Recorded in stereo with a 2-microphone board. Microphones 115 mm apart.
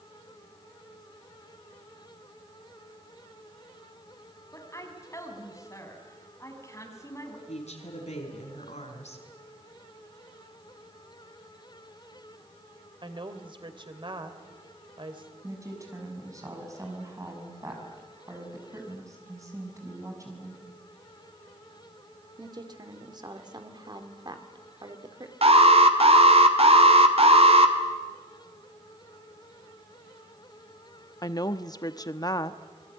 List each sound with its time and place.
4.5 s a woman speaking: 25° left (ahead or behind), 4.5 m
7.5 s a woman speaking: 80° left, 5 m
13.0 s a woman speaking: 45° right (ahead or behind), 2.5 m
15.4 s a woman speaking: 30° right (ahead or behind), 6.5 m
22.4 s a woman speaking: 40° right (ahead or behind), 2 m
25.4 s an alarm: 60° right (ahead or behind), 2 m
31.2 s a woman speaking: 35° left (ahead or behind), 0.8 m